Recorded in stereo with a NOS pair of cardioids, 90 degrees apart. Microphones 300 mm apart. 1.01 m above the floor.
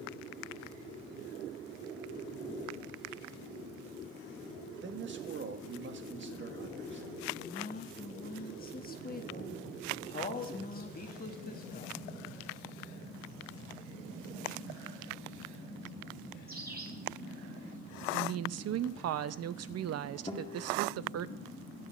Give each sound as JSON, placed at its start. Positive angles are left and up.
{"t": 4.8, "sound": "a man speaking", "azimuth_deg": -40, "distance_m": 1.7}
{"t": 7.3, "sound": "a woman speaking", "azimuth_deg": 30, "distance_m": 1.4}
{"t": 9.9, "sound": "a man speaking", "azimuth_deg": 30, "distance_m": 1.6}
{"t": 16.5, "sound": "a bird", "azimuth_deg": -30, "distance_m": 3.5}
{"t": 18.1, "sound": "a woman speaking", "azimuth_deg": -55, "distance_m": 0.7}
{"t": 20.3, "sound": "a guitar", "azimuth_deg": 15, "distance_m": 2.0}